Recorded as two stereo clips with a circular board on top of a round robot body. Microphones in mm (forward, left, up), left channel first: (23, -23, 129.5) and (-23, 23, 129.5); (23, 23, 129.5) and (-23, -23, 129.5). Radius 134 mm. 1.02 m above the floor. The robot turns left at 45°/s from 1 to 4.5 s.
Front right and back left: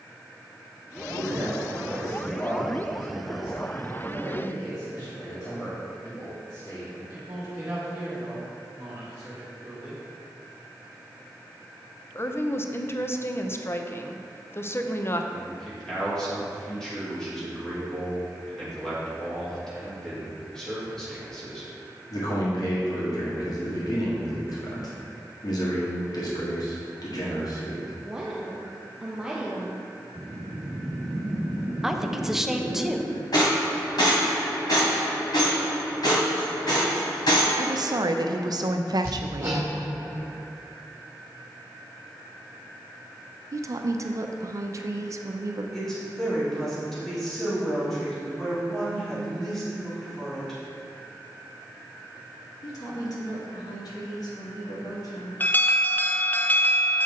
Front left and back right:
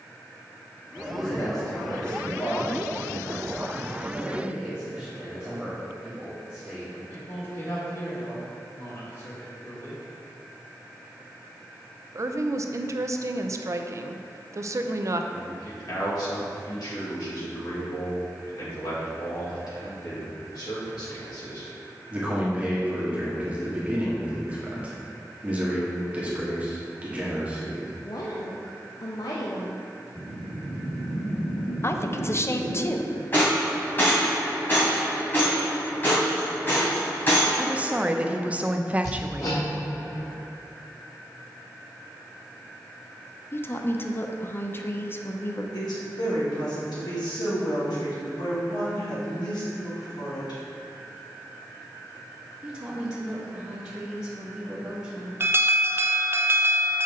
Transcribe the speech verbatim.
It's efficient and it's a mark that people can stay connected. Well, they have here in the moment to prove it. Irving was interesting and striking, though certainly not. And we picked out some features which is agreeable and left all attempted circumstances. The coin paid for the drink is the beginning of the expense. Misery, disgrace, degeneracy. Lemon? A mighty one. I think it's a shame, too. I was sorry that he was so infatuated. You taught me to look behind trees when we were... It's very pleasant to be so well treated where one had least looked for it. You taught me to look behind trees when we were both young.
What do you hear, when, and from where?
1.1 s a man speaking: 90° left, 2 m; by 7.0 s 60° right, 2 m
7.1 s a man speaking: 65° left, 2 m
12.2 s a woman speaking: 95° right, 0.6 m
15.3 s a man speaking: 35° left, 2.5 m
22.1 s a man speaking: 65° right, 1.8 m
28.0 s a woman speaking: 55° left, 0.9 m
30.1 s a whoosh: 75° left, 1.9 m
31.8 s a woman speaking: 55° left, 0.8 m
33.3 s a rattle: 20° right, 1.7 m
37.6 s a woman speaking: 155° left, 0.5 m
39.0 s hammering: 80° left, 1.3 m
43.5 s a woman speaking: 100° left, 0.7 m
45.7 s a woman speaking: 40° left, 2.5 m
52.6 s a woman speaking: 60° right, 2 m
55.4 s an alarm: 100° right, 0.6 m